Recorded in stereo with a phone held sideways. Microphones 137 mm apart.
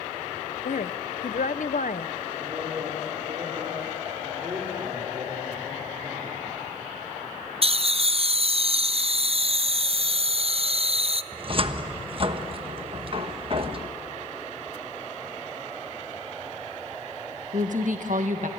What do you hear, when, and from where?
0.7 s a woman speaking: 70° left (ahead or behind), 0.9 m
2.4 s a man speaking: 35° right (ahead or behind), 6 m
7.6 s laughter: 45° right (ahead or behind), 0.8 m
11.3 s a cupboard door: 40° right (ahead or behind), 1.2 m
17.5 s a woman speaking: 65° right (ahead or behind), 1.9 m